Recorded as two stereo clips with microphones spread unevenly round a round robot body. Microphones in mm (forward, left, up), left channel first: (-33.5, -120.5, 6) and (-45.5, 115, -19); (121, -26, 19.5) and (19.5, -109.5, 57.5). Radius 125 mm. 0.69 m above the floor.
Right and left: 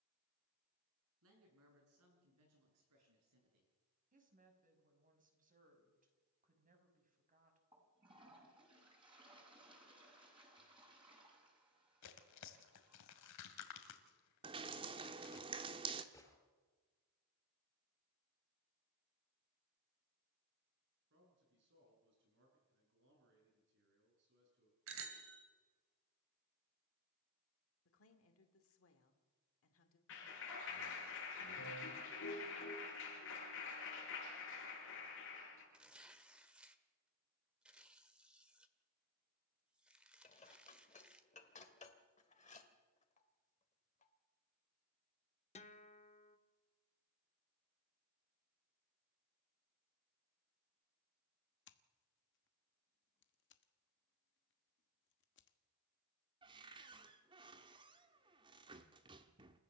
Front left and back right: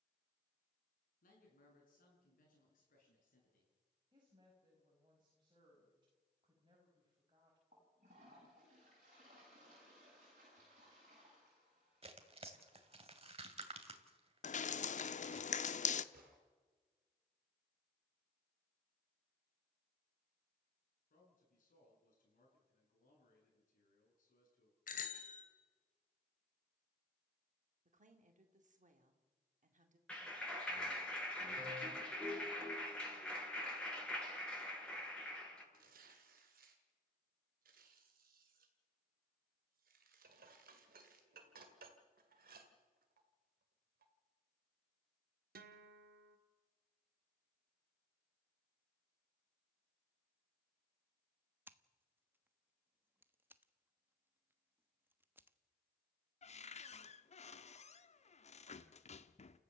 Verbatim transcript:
Lanyard murmured some conventional expression of sympathy. His method, when once observed, could never be forgotten. The problem to be solved was to market an agglomerated material so as to approach. The plane entered the swale and hunted.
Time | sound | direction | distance
1.2 | a man speaking | 55° left | 6.5 m
4.1 | a woman speaking | 150° left | 5 m
7.7 | a toilet flushing | 160° left | 7 m
12.0 | tearing paper | 95° right | 2.5 m
14.4 | dripping | 25° left | 0.8 m
16.1 | a gunshot | 165° right | 4 m
21.1 | a man speaking | 45° left | 8.5 m
24.9 | a bicycle bell | 50° left | 2.5 m
27.9 | a woman speaking | 115° right | 2.5 m
30.1 | a clap | 45° right | 7.5 m
35.7 | tearing paper | straight behind | 1.6 m
40.2 | dishes clattering | 150° right | 2.5 m
45.5 | a guitar | 150° right | 1.4 m
51.7 | scissors | 55° right | 1.3 m
56.4 | a cupboard door | 25° left | 1.1 m